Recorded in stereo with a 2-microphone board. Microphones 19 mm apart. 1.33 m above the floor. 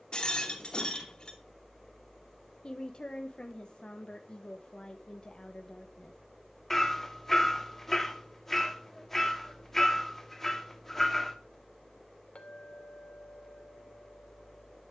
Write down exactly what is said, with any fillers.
He returned from his somber eagle flight into outer darkness.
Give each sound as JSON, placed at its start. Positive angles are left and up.
{"t": 0.1, "sound": "a rattle", "side_deg": 45, "distance_m": 2.5}
{"t": 2.6, "sound": "a woman speaking", "side_deg": 55, "distance_m": 1.0}
{"t": 6.7, "sound": "hammering", "side_deg": 15, "distance_m": 2.0}
{"t": 12.3, "sound": "a clink", "side_deg": 80, "distance_m": 3.0}